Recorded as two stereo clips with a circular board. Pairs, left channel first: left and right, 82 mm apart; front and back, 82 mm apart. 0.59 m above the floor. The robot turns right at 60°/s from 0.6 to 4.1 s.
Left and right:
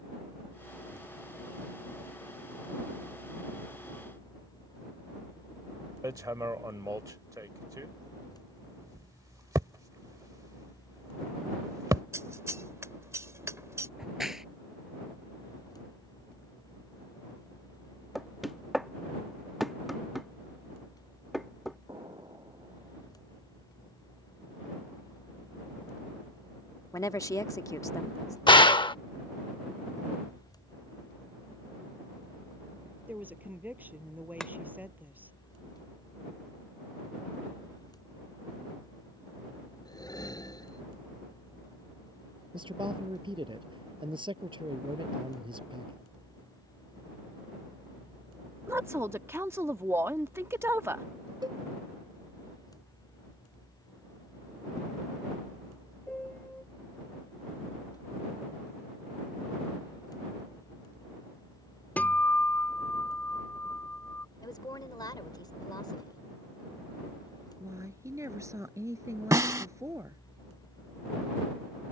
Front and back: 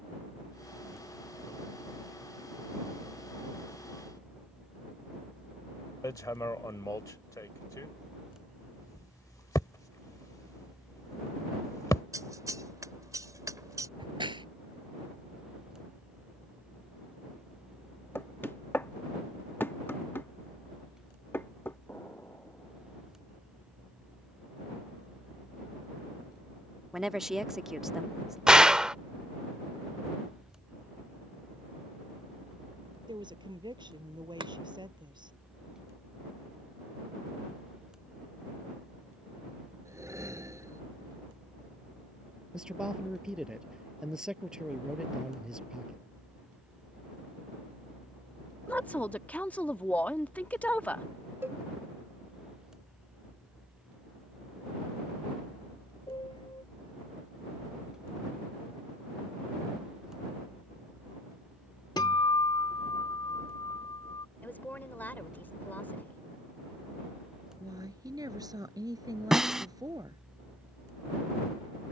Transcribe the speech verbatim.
Sledgehammer on mulch, take two. Whenever she executes them. There was a conviction in the way she said this. Mister Boffin repeated it, and the secretary wrote it down in his pocket. Let's hold a council of war and think it over. I was born in the latter with decent philosophy. Why, he never saw anything like it before.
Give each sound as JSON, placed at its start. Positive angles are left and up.
{"t": 6.0, "sound": "hammering", "azimuth_deg": -45}
{"t": 12.1, "sound": "scissors", "azimuth_deg": -140}
{"t": 14.0, "sound": "a crack", "azimuth_deg": -175}
{"t": 18.1, "sound": "knocking", "azimuth_deg": 0}
{"t": 21.9, "sound": "an explosion", "azimuth_deg": -60}
{"t": 26.9, "sound": "a woman speaking", "azimuth_deg": 100}
{"t": 28.5, "sound": "a gunshot", "azimuth_deg": 100}
{"t": 33.1, "sound": "a woman speaking", "azimuth_deg": -160}
{"t": 34.4, "sound": "chopping", "azimuth_deg": 170}
{"t": 39.9, "sound": "a whoosh", "azimuth_deg": 130}
{"t": 42.5, "sound": "a man speaking", "azimuth_deg": -100}
{"t": 48.7, "sound": "a woman speaking", "azimuth_deg": -60}
{"t": 51.4, "sound": "a cowbell", "azimuth_deg": -120}
{"t": 56.1, "sound": "a piano", "azimuth_deg": 15}
{"t": 62.0, "sound": "a guitar", "azimuth_deg": 20}
{"t": 64.4, "sound": "a woman speaking", "azimuth_deg": 65}
{"t": 67.6, "sound": "a woman speaking", "azimuth_deg": -145}
{"t": 69.3, "sound": "a snare drum", "azimuth_deg": -100}